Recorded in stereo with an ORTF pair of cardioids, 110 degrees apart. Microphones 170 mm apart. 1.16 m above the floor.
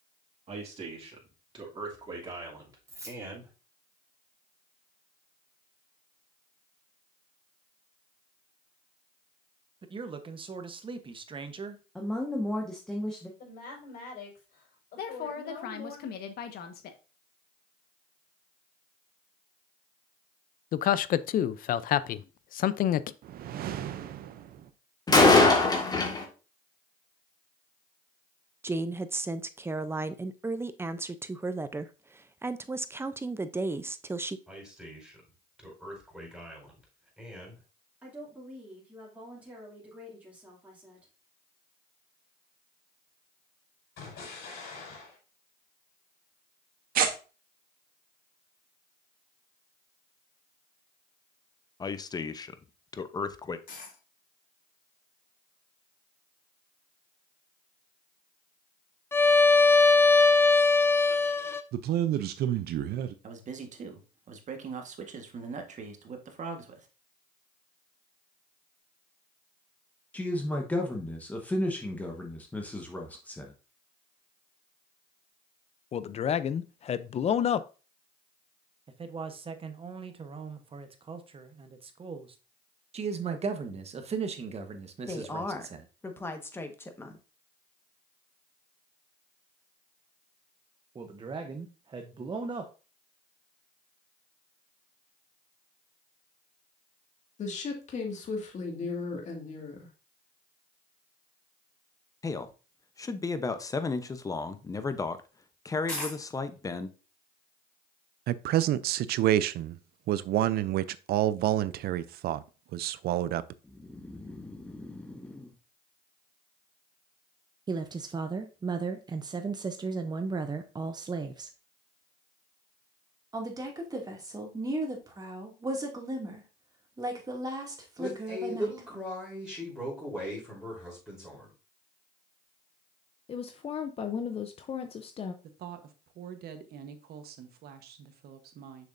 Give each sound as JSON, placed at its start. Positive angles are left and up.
{"t": 0.5, "sound": "a man speaking", "azimuth_deg": -40, "distance_m": 2.0}
{"t": 2.9, "sound": "keys jangling", "azimuth_deg": -20, "distance_m": 2.5}
{"t": 9.8, "sound": "a man speaking", "azimuth_deg": -30, "distance_m": 1.0}
{"t": 11.9, "sound": "a woman speaking", "azimuth_deg": 5, "distance_m": 1.4}
{"t": 13.4, "sound": "a woman speaking", "azimuth_deg": 65, "distance_m": 4.5}
{"t": 15.0, "sound": "a woman speaking", "azimuth_deg": 70, "distance_m": 1.4}
{"t": 20.7, "sound": "a man speaking", "azimuth_deg": 55, "distance_m": 0.5}
{"t": 23.2, "sound": "a whoosh", "azimuth_deg": -60, "distance_m": 0.6}
{"t": 25.1, "sound": "a door slam", "azimuth_deg": 25, "distance_m": 1.8}
{"t": 28.6, "sound": "a woman speaking", "azimuth_deg": -15, "distance_m": 0.6}
{"t": 34.5, "sound": "a man speaking", "azimuth_deg": -5, "distance_m": 4.5}
{"t": 38.0, "sound": "a woman speaking", "azimuth_deg": -10, "distance_m": 3.0}
{"t": 44.0, "sound": "an explosion", "azimuth_deg": 70, "distance_m": 5.0}
{"t": 47.0, "sound": "tearing paper", "azimuth_deg": -60, "distance_m": 1.1}
{"t": 51.8, "sound": "a man speaking", "azimuth_deg": 25, "distance_m": 0.7}
{"t": 53.7, "sound": "a dropped coin", "azimuth_deg": 55, "distance_m": 4.5}
{"t": 59.1, "sound": "a violin", "azimuth_deg": 15, "distance_m": 0.7}
{"t": 61.7, "sound": "a man speaking", "azimuth_deg": -70, "distance_m": 0.5}
{"t": 63.2, "sound": "a man speaking", "azimuth_deg": -45, "distance_m": 1.5}
{"t": 70.1, "sound": "a man speaking", "azimuth_deg": 10, "distance_m": 1.1}
{"t": 75.9, "sound": "a man speaking", "azimuth_deg": 40, "distance_m": 0.6}
{"t": 78.9, "sound": "a man speaking", "azimuth_deg": -35, "distance_m": 1.1}
{"t": 82.9, "sound": "a man speaking", "azimuth_deg": -40, "distance_m": 1.2}
{"t": 85.1, "sound": "a woman speaking", "azimuth_deg": 15, "distance_m": 1.4}
{"t": 91.0, "sound": "a man speaking", "azimuth_deg": -30, "distance_m": 0.8}
{"t": 97.4, "sound": "a woman speaking", "azimuth_deg": 45, "distance_m": 2.0}
{"t": 102.2, "sound": "a man speaking", "azimuth_deg": 20, "distance_m": 0.8}
{"t": 105.9, "sound": "a dropped coin", "azimuth_deg": 5, "distance_m": 4.0}
{"t": 108.3, "sound": "a man speaking", "azimuth_deg": -70, "distance_m": 0.5}
{"t": 113.6, "sound": "snoring", "azimuth_deg": 5, "distance_m": 0.9}
{"t": 117.7, "sound": "a woman speaking", "azimuth_deg": -25, "distance_m": 0.7}
{"t": 123.3, "sound": "a woman speaking", "azimuth_deg": -20, "distance_m": 2.5}
{"t": 128.0, "sound": "a man speaking", "azimuth_deg": -5, "distance_m": 3.5}
{"t": 133.3, "sound": "a woman speaking", "azimuth_deg": 35, "distance_m": 0.7}
{"t": 135.4, "sound": "a woman speaking", "azimuth_deg": -70, "distance_m": 1.2}